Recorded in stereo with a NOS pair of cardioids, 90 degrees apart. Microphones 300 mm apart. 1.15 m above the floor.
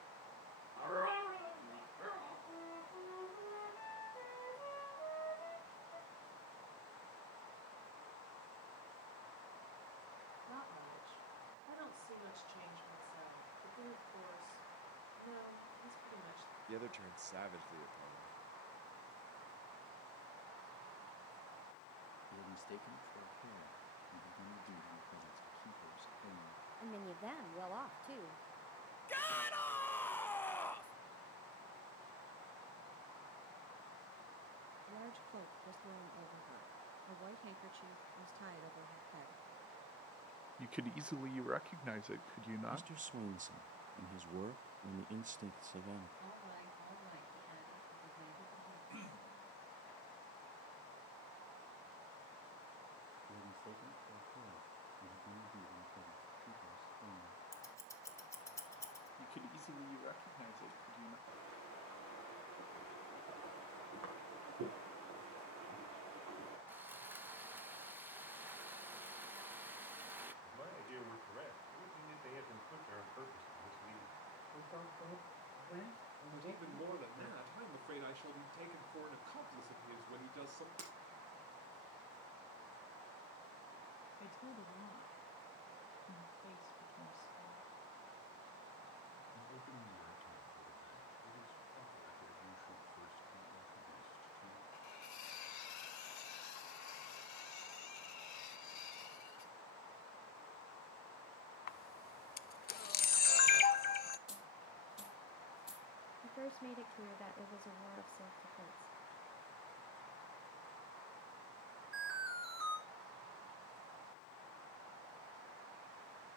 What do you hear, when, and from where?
0.8 s a dog barking: 10° right, 4 m; by 2.4 s 5° right, 4.5 m
2.5 s a flute: 10° left, 5.5 m
10.5 s a woman speaking: 65° right, 4 m
16.7 s a man speaking: 35° right, 0.6 m
22.3 s a man speaking: 65° left, 1.2 m
26.8 s a woman speaking: 5° right, 0.6 m
29.1 s a shout: 5° left, 1.3 m
34.9 s a woman speaking: 40° right, 1.0 m
40.6 s a man speaking: 5° right, 0.5 m
42.7 s a man speaking: 25° right, 0.8 m
46.2 s a woman speaking: 25° right, 8 m
48.9 s throat clearing: 45° right, 4.5 m
53.3 s a man speaking: 15° right, 1.7 m
57.5 s scissors: 10° left, 2.5 m
59.2 s a man speaking: 20° left, 1.8 m
61.3 s footsteps: 60° right, 3.5 m
66.7 s sawing: 5° right, 0.7 m
70.4 s a man speaking: 5° right, 6 m
74.5 s a man speaking: 5° left, 4 m
76.3 s a man speaking: 50° right, 3 m
80.8 s breaking glass: 55° right, 4 m
84.2 s a woman speaking: 20° left, 1.8 m
89.3 s a man speaking: 45° left, 2 m
94.7 s cutlery clinking: 60° left, 1.3 m
101.7 s a camera shutter: 30° left, 0.5 m
104.3 s a dropped coin: straight ahead, 5 m
106.2 s a woman speaking: 5° left, 1.7 m
111.9 s an alarm: 40° right, 6 m